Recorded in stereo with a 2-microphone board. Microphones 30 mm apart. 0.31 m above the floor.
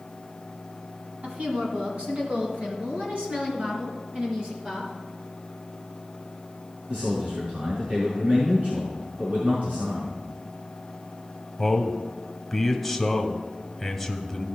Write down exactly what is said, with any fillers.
A few more books, and a gold thimble, and a smelling bottle, and a music box. The soldiers replied that they would remain neutral, but would not disarm. Oh, be it so, answered the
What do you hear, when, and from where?
1.2 s a woman speaking: 50° right (ahead or behind), 2 m; by 4.9 s 40° right (ahead or behind), 4 m
6.9 s a man speaking: 65° right (ahead or behind), 3.5 m
11.6 s a man speaking: 5° left (ahead or behind), 1.1 m